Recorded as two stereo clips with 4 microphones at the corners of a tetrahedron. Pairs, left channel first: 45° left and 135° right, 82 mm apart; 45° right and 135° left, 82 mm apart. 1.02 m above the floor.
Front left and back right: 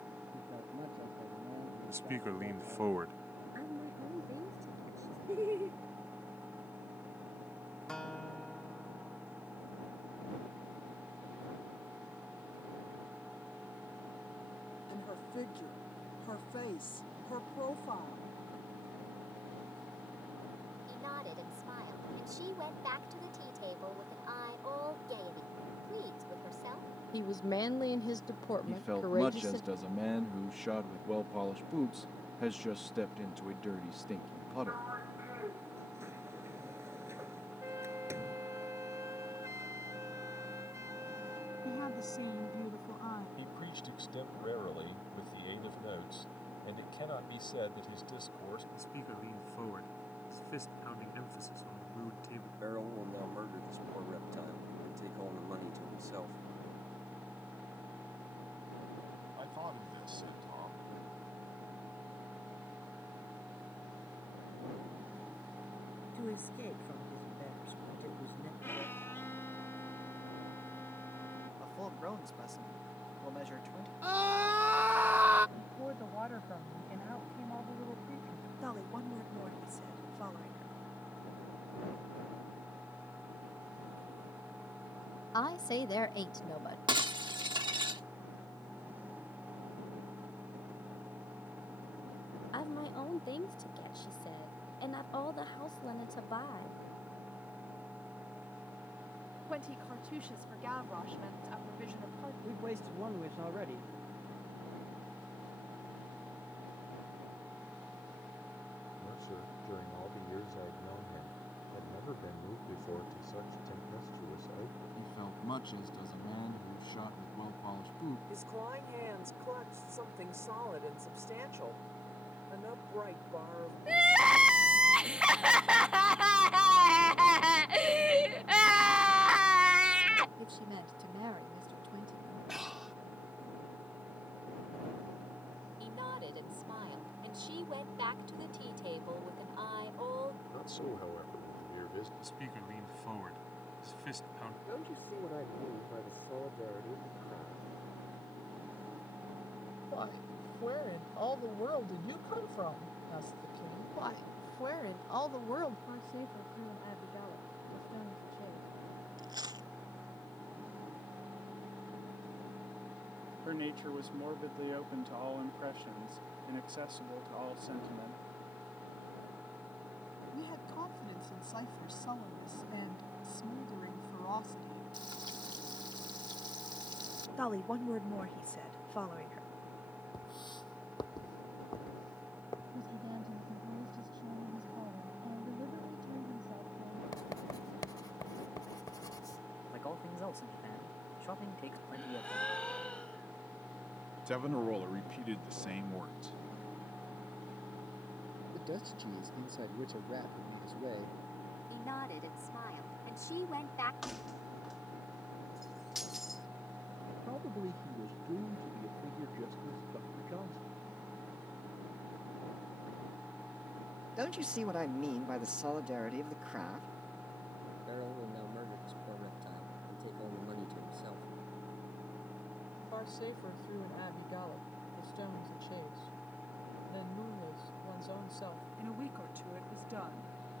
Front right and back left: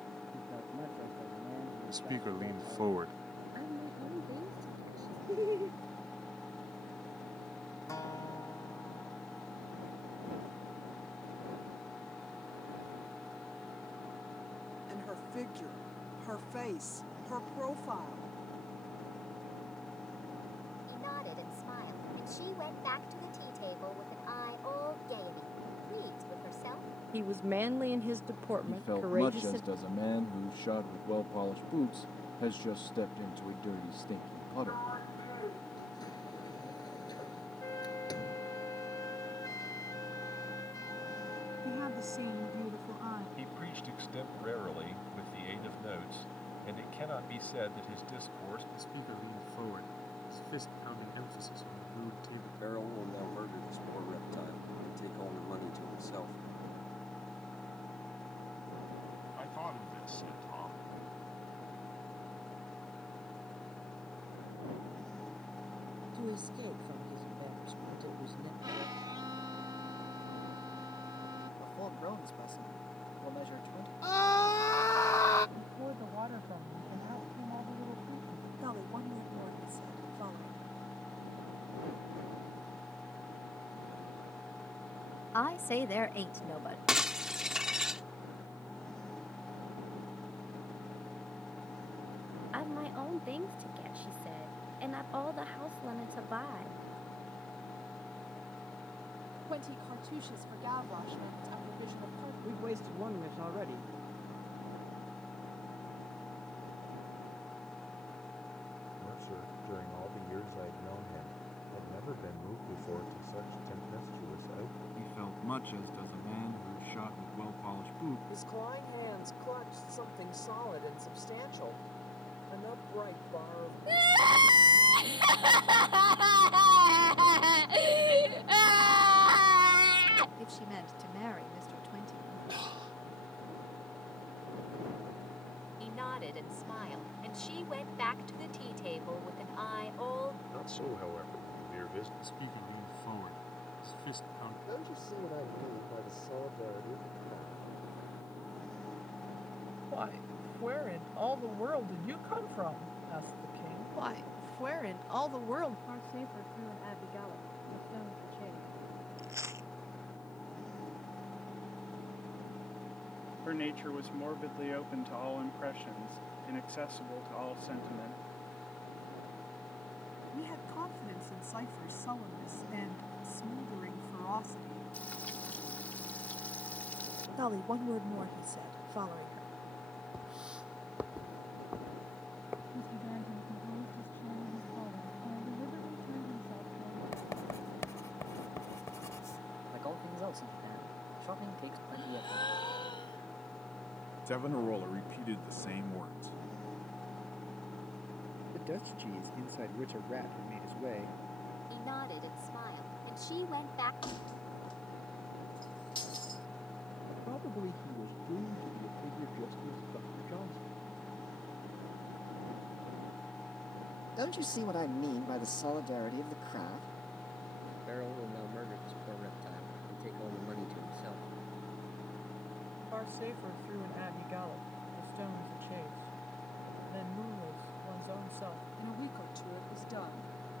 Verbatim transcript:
The speaker leaned forward. I'm my own things to And her figure, her face, her profile. He nodded and smiled, and she went back to the tea table with an eye all gaiety, pleased with herself. He was manly in his deportment, he felt much as does a man who, shod with well-polished boots, has just stepped into a dirty, stinking puddle. He had the same beautiful eye. He preached extemporarily with the aid of notes, and it cannot be said that his discourse... The speaker leaned forward, his fist pounding emphasis on the rude table. Farrell will now murder this poor reptile and take all the money to himself. I thought of this, said Tom. To escape from his embarrassment, it was necessary. A full-grown specimen will measure twenty. Ah! He poured the water from him, and out came all the little creatures. Dolly, one minute more, he said, following. I say there ain't nobody. I've my own things to get, she said, and I've all the house linen to buy. Twenty cartouches for Gavroche meant a provision of parts. We've wasted one wish already. Mercer, during all the years I'd known him, had never been moved before to such tempestuous outbursts. He felt much as does a man who, shot with well-polished boots. His clawing hands clutched something solid and substantial. An upright bar of... If she meant to marry Mister Twentyman. He nodded and smiled, and she went back to the tea table with an eye all... Not so, however, with the mere visit. The speaker leaned forward, his fist pounding. Don't you see what I mean by the solidarity of the crowd? Why, where in all the world did you come from? Asked the king. Why, where in all the world? Far safer through an Abbey Gallop, the stones for shade. Her nature was morbidly open to all impressions, inaccessible to all sentiment. We had confidence in Cypher's sullenness and smoldering ferocity. Dolly, one word more, he said, following her. Mister Danton composed his chair in his collar and deliberately turned himself toward. Like all things else in Japan, shopping takes plenty of time. Savonarola repeated the same words. The Dutch cheese inside which a rat had made his way. He nodded and smiled, and she went back. Probably he was doomed to be a figure just as Doctor Johnson. Don't you see what I mean by the solidarity of the craft? Farrell will now murder this poor reptile and take all the money to himself. Far safer through an Abbey Gallop, the stones a chase. Then moonless, one's own self. In a week or two it was done.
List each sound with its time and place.
0.3 s a man speaking: 155° right; by 2.9 s 165° right
1.9 s a man speaking: 165° left
3.5 s a woman speaking: 175° left
5.3 s laughter: 170° left
7.9 s a guitar: 30° right
14.9 s a woman speaking: 45° left
20.9 s a woman speaking: 95° right
27.1 s a woman speaking: 75° left
28.7 s a man speaking: 50° right
34.7 s a sliding door: 80° right
37.6 s a flute: 90° right
41.6 s a woman speaking: 85° left
43.4 s a man speaking: 25° left
48.7 s a man speaking: 10° right
52.6 s a man speaking: 85° right
59.4 s a man speaking: 120° right
66.1 s a woman speaking: 110° left
68.6 s a violin: 105° left
71.6 s a man speaking: 45° right
74.0 s a scream: 75° right
75.6 s a woman speaking: 130° left
78.6 s a woman speaking: 140° left
85.3 s a woman speaking: 15° left
86.9 s breaking glass: 145° right
92.5 s a woman speaking: 65° left
99.5 s a woman speaking: 150° left
102.5 s a man speaking: 175° left
109.0 s a man speaking: 5° left
115.0 s a man speaking: 25° left
118.3 s a woman speaking: 80° right
123.9 s crying: 150° left
130.4 s a woman speaking: 135° right
132.5 s breathing: 140° left
135.8 s a woman speaking: 130° right
140.5 s a man speaking: 30° left
142.2 s a man speaking: 45° right
144.7 s a man speaking: 20° right
149.9 s a woman speaking: 65° left
154.0 s a woman speaking: 50° left
155.9 s a woman speaking: 25° left
159.2 s chewing: 170° right
163.4 s a man speaking: 120° right
170.3 s a woman speaking: 15° left
174.9 s frying: 115° right
177.4 s a woman speaking: 120° left
180.1 s footsteps: 55° left; by 182.6 s 70° left
182.7 s a woman speaking: 110° right
187.1 s writing: 5° left
189.7 s a man speaking: 105° left
191.9 s a gasp: 30° right
194.3 s a man speaking: 65° right
198.5 s a man speaking: 160° right
201.7 s a woman speaking: 5° right
204.0 s keys jangling: 50° right
207.3 s a man speaking: 90° right
214.2 s a man speaking: 60° right
217.9 s a man speaking: 150° right
222.9 s a woman speaking: 75° left
228.8 s a woman speaking: 70° right